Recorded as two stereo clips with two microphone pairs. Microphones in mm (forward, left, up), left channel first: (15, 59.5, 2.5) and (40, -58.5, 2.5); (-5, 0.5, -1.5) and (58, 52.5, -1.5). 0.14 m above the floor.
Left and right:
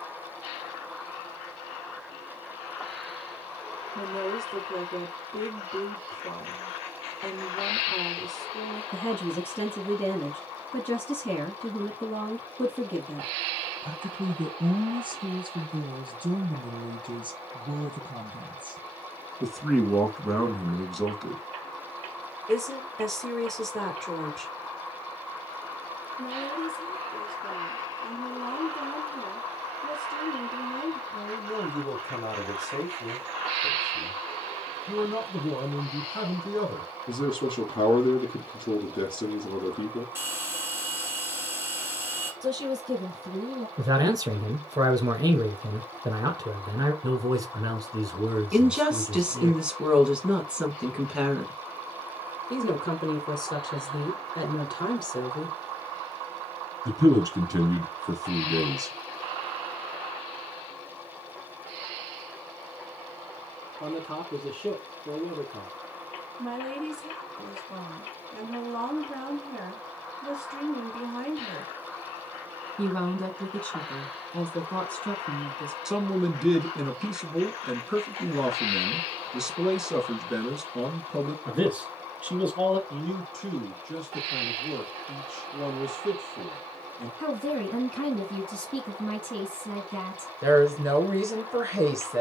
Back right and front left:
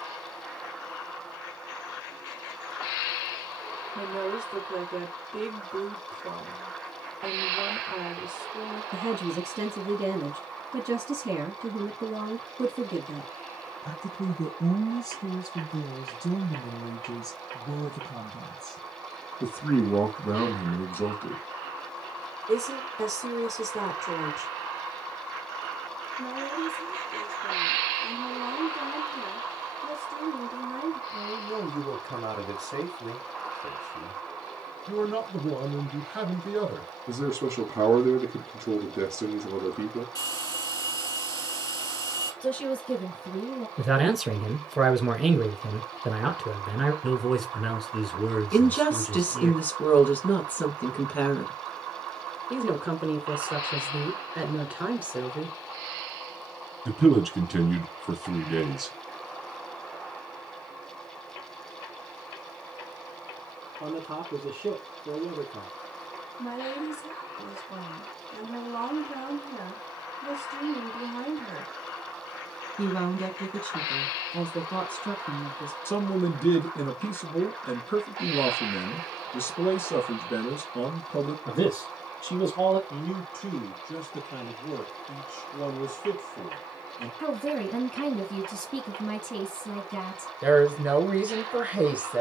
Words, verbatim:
My nose looked like a big blue plum, and one eye was swollen. The hedge was extensively damaged, but Justice Hare, to whom it belonged, would forgive that. Practically the only schools for girls during the Middle Ages were the convents. The three walked round him and exulted. Isn't as serious as that, George. Mary's husband is gone, and her lying down here was standing behind her. I know you will come out of it safely, said she. You are not the one, and you haven't the other. Is there a special power there that can control the destinies of other people? So she was given three. Without answering him, for I was more angry with him than I ought to have been, I... No voice pronounced these words. Injustice in this world is not something comparative. He's no company for such as thee. At no time, Sylvie. The pillage continued for three days. On the top was a ship for a weathercock. My lady's hat was gone, and her long brown hair was streaming behind her. He wound up with a chuckle, as the thought struck him that this... Some women did, in a peaceable and perfectly lawful manner, display suffrage banners on public... This, she was all at knew too, just the kind of work each one was fit for. And how very unkind of you to speak of my tastes like that. There is no reason for haste,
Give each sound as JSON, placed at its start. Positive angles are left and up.
{"t": 4.0, "sound": "a woman speaking", "azimuth_deg": 105, "distance_m": 1.3}
{"t": 8.9, "sound": "a woman speaking", "azimuth_deg": 40, "distance_m": 1.6}
{"t": 13.8, "sound": "a woman speaking", "azimuth_deg": -115, "distance_m": 2.0}
{"t": 19.4, "sound": "a man speaking", "azimuth_deg": -170, "distance_m": 1.2}
{"t": 22.5, "sound": "a woman speaking", "azimuth_deg": 15, "distance_m": 2.0}
{"t": 26.2, "sound": "a woman speaking", "azimuth_deg": 70, "distance_m": 2.5}
{"t": 31.1, "sound": "a man speaking", "azimuth_deg": 55, "distance_m": 2.5}
{"t": 34.9, "sound": "a man speaking", "azimuth_deg": 110, "distance_m": 1.7}
{"t": 37.1, "sound": "a man speaking", "azimuth_deg": 70, "distance_m": 2.0}
{"t": 40.1, "sound": "a bell", "azimuth_deg": -145, "distance_m": 1.8}
{"t": 42.4, "sound": "a woman speaking", "azimuth_deg": -80, "distance_m": 1.5}
{"t": 43.8, "sound": "a man speaking", "azimuth_deg": -45, "distance_m": 1.3}
{"t": 47.0, "sound": "a man speaking", "azimuth_deg": -55, "distance_m": 1.3}
{"t": 48.5, "sound": "a woman speaking", "azimuth_deg": -140, "distance_m": 1.0}
{"t": 52.5, "sound": "a woman speaking", "azimuth_deg": 95, "distance_m": 1.4}
{"t": 56.9, "sound": "a man speaking", "azimuth_deg": -45, "distance_m": 1.6}
{"t": 63.8, "sound": "a man speaking", "azimuth_deg": 0, "distance_m": 1.4}
{"t": 66.4, "sound": "a woman speaking", "azimuth_deg": -160, "distance_m": 2.0}
{"t": 72.8, "sound": "a woman speaking", "azimuth_deg": 165, "distance_m": 1.2}
{"t": 75.8, "sound": "a man speaking", "azimuth_deg": -155, "distance_m": 1.1}
{"t": 81.5, "sound": "a man speaking", "azimuth_deg": -150, "distance_m": 1.4}
{"t": 82.9, "sound": "a man speaking", "azimuth_deg": -175, "distance_m": 1.4}
{"t": 87.2, "sound": "a woman speaking", "azimuth_deg": 170, "distance_m": 1.3}
{"t": 90.4, "sound": "a woman speaking", "azimuth_deg": -20, "distance_m": 1.5}